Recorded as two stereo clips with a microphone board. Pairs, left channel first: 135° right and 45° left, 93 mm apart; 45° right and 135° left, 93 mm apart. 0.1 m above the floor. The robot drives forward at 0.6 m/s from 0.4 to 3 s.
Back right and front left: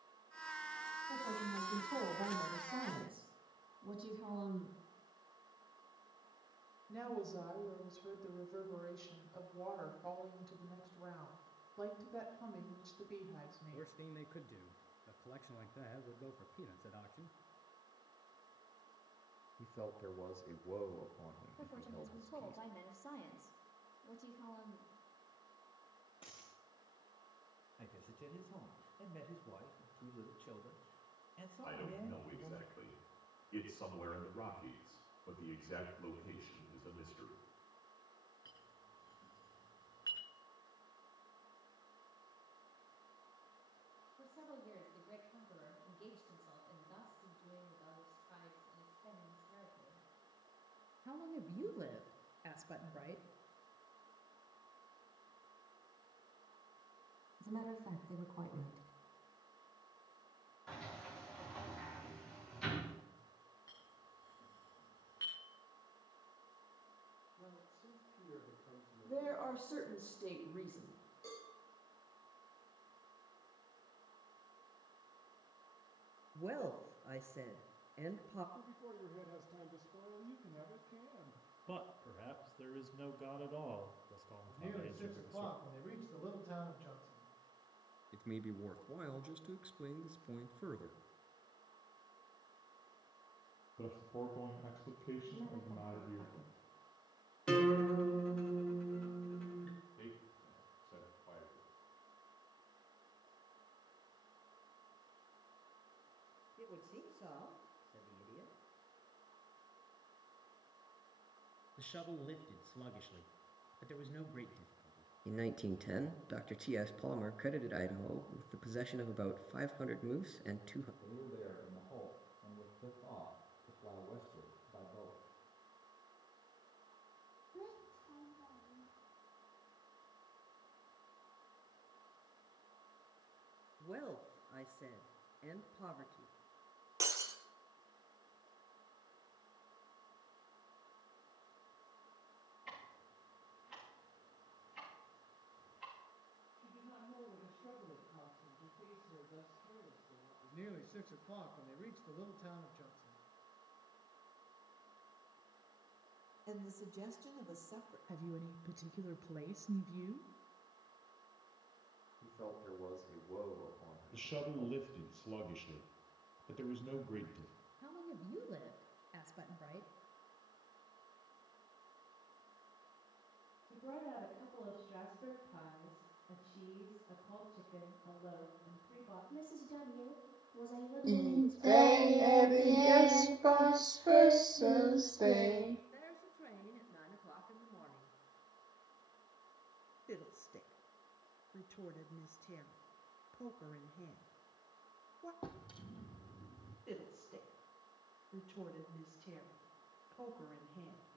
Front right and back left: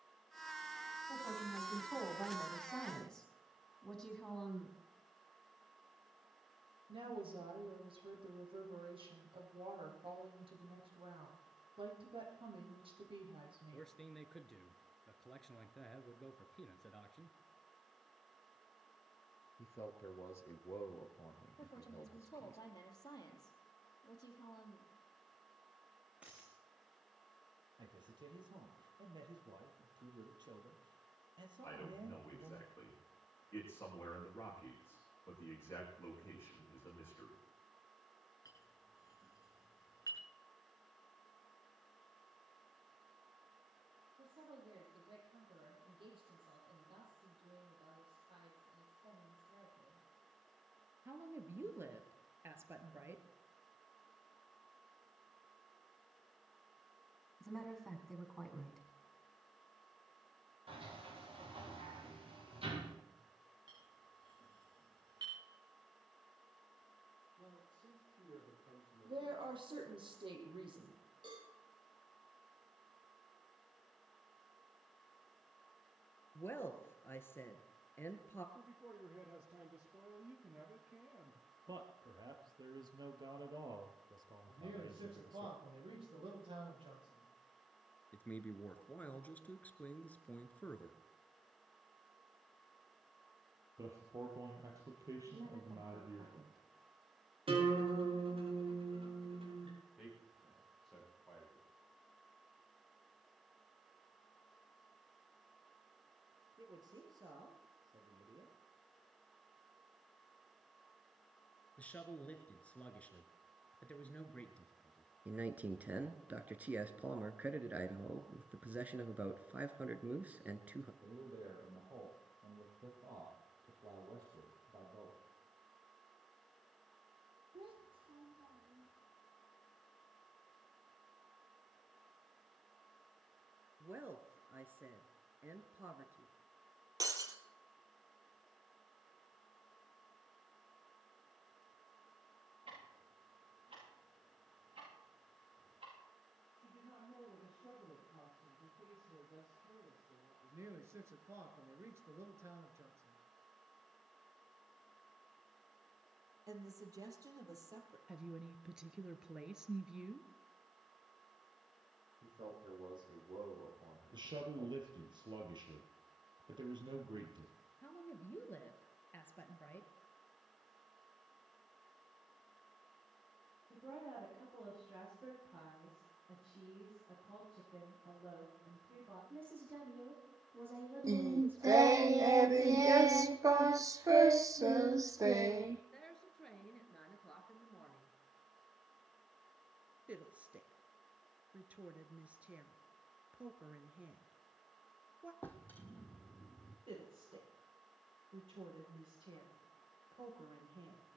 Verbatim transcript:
That person has been told by another silence. What do you tell them? Now was I where was heard the reverberation of water falling into the next round, like to that humming which the beehives make. Worst thing they could do. A collection like that would go for peanuts at auction. He felt there was a woe upon him. Her fortune has been told by men of science. What do you call him? I visited his home and met his wife and two little children. And so I don't know exactly. It's somewhere in the Rockies, but the exact location is a mystery. For several years, the great conqueror engaged himself in thus subduing rebellious tribes and extending his territory. How long have you lived? Asked Button-Bright. As a matter of fact, they were quite right. There are certain state reasons. Wealth, I said, and pop. Before your head has time to spoil, you can have it canned. But perhaps there is no God at all. Nearly six o'clock when they reached the little town of Johnson. It may be worthwhile just to explain this point further. Thus the foregoing explication is not a reason. He said quietly. It would seem so, said the idiot. The shovel lifted sluggishly, but there was no great difficulty. In nineteen ten, Doctor T S Palmer credited Idaho with the possession of about five hundred moose and two hundred... They were there in the Hulk and were flipped off to fly westward by boat. Wealth, I said, and poverty. It was nearly six o'clock when they reached the little town of Johnson. And the suggestion of a separate... Have you any particular place in view? He felt there was a woe upon him. The shuttle lifted sluggishly, but there was no great difficulty. How long have you lived? Asked Button-Bright. He brought out a couple of Strasbourg pies, a cheese, a cold chicken, a loaf, and three bottles. Missus W, was I living? They have the yes, prosperous day. There's the train at nine o'clock in the morning. Fiddlestick, retorted Miss Terry, poker in hand. What? Fiddlestick, retorted Miss Terry, poker in hand.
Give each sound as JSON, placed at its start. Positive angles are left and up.
{"t": 1.1, "sound": "a woman speaking", "azimuth_deg": 30, "distance_m": 5.0}
{"t": 6.9, "sound": "a woman speaking", "azimuth_deg": 140, "distance_m": 5.0}
{"t": 13.7, "sound": "a man speaking", "azimuth_deg": -125, "distance_m": 1.3}
{"t": 19.6, "sound": "a man speaking", "azimuth_deg": -85, "distance_m": 1.7}
{"t": 21.6, "sound": "a woman speaking", "azimuth_deg": -80, "distance_m": 3.0}
{"t": 26.2, "sound": "a dropped coin", "azimuth_deg": -145, "distance_m": 3.5}
{"t": 27.8, "sound": "a man speaking", "azimuth_deg": 155, "distance_m": 3.0}
{"t": 31.6, "sound": "a man speaking", "azimuth_deg": -110, "distance_m": 6.5}
{"t": 38.5, "sound": "a clink", "azimuth_deg": -95, "distance_m": 7.0}
{"t": 44.2, "sound": "a woman speaking", "azimuth_deg": 145, "distance_m": 4.5}
{"t": 51.0, "sound": "a woman speaking", "azimuth_deg": 85, "distance_m": 1.9}
{"t": 57.4, "sound": "a woman speaking", "azimuth_deg": 45, "distance_m": 5.0}
{"t": 60.7, "sound": "a sliding door", "azimuth_deg": 140, "distance_m": 7.5}
{"t": 63.7, "sound": "a clink", "azimuth_deg": 175, "distance_m": 6.0}
{"t": 67.4, "sound": "a man speaking", "azimuth_deg": 170, "distance_m": 8.5}
{"t": 69.0, "sound": "a woman speaking", "azimuth_deg": 155, "distance_m": 4.5}
{"t": 71.2, "sound": "a cowbell", "azimuth_deg": 170, "distance_m": 7.5}
{"t": 76.3, "sound": "a woman speaking", "azimuth_deg": 5, "distance_m": 1.8}
{"t": 78.5, "sound": "a man speaking", "azimuth_deg": 65, "distance_m": 2.0}
{"t": 81.7, "sound": "a man speaking", "azimuth_deg": 135, "distance_m": 2.0}
{"t": 84.5, "sound": "a man speaking", "azimuth_deg": 150, "distance_m": 8.5}
{"t": 88.1, "sound": "a man speaking", "azimuth_deg": -10, "distance_m": 1.1}
{"t": 93.8, "sound": "a man speaking", "azimuth_deg": -175, "distance_m": 2.5}
{"t": 95.3, "sound": "a woman speaking", "azimuth_deg": 160, "distance_m": 3.0}
{"t": 97.5, "sound": "a guitar", "azimuth_deg": 145, "distance_m": 6.5}
{"t": 100.0, "sound": "a man speaking", "azimuth_deg": -135, "distance_m": 8.0}
{"t": 106.6, "sound": "a man speaking", "azimuth_deg": 120, "distance_m": 2.5}
{"t": 111.8, "sound": "a man speaking", "azimuth_deg": -85, "distance_m": 1.6}
{"t": 115.2, "sound": "a man speaking", "azimuth_deg": 115, "distance_m": 1.1}
{"t": 121.0, "sound": "a man speaking", "azimuth_deg": 180, "distance_m": 3.5}
{"t": 127.5, "sound": "a child speaking", "azimuth_deg": 145, "distance_m": 3.0}
{"t": 133.8, "sound": "a woman speaking", "azimuth_deg": 100, "distance_m": 1.4}
{"t": 137.0, "sound": "breaking glass", "azimuth_deg": 95, "distance_m": 1.5}
{"t": 142.7, "sound": "ticking", "azimuth_deg": 135, "distance_m": 9.5}
{"t": 146.6, "sound": "a woman speaking", "azimuth_deg": -170, "distance_m": 7.0}
{"t": 150.4, "sound": "a man speaking", "azimuth_deg": 160, "distance_m": 2.0}
{"t": 156.5, "sound": "a woman speaking", "azimuth_deg": 95, "distance_m": 3.0}
{"t": 158.1, "sound": "a woman speaking", "azimuth_deg": 55, "distance_m": 1.3}
{"t": 162.2, "sound": "a man speaking", "azimuth_deg": 170, "distance_m": 5.5}
{"t": 164.1, "sound": "a man speaking", "azimuth_deg": 140, "distance_m": 2.0}
{"t": 167.8, "sound": "a woman speaking", "azimuth_deg": 15, "distance_m": 1.9}
{"t": 173.7, "sound": "a woman speaking", "azimuth_deg": -155, "distance_m": 7.0}
{"t": 179.3, "sound": "a woman speaking", "azimuth_deg": -155, "distance_m": 6.0}
{"t": 181.0, "sound": "singing", "azimuth_deg": 85, "distance_m": 0.8}
{"t": 185.9, "sound": "a woman speaking", "azimuth_deg": -120, "distance_m": 1.9}
{"t": 190.1, "sound": "a woman speaking", "azimuth_deg": -165, "distance_m": 1.3}
{"t": 195.4, "sound": "a drawer", "azimuth_deg": -115, "distance_m": 1.4}
{"t": 196.9, "sound": "a woman speaking", "azimuth_deg": 130, "distance_m": 8.0}